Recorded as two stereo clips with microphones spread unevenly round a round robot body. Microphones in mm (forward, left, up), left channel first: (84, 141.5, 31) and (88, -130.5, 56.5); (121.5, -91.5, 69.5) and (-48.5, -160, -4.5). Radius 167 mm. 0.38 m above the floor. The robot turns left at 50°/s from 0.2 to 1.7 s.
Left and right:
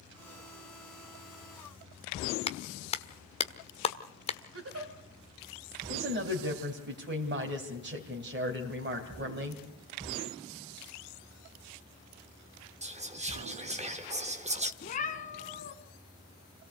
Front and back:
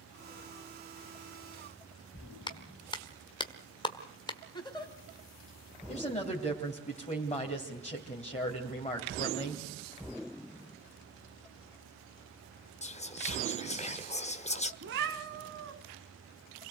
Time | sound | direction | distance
2.5 | a clap | 110° left | 1.2 m
4.5 | a giggle | 55° right | 2.5 m
5.9 | a woman speaking | 40° right | 3 m
12.8 | whispering | 40° right | 1.1 m
14.8 | a cat meowing | 160° left | 0.9 m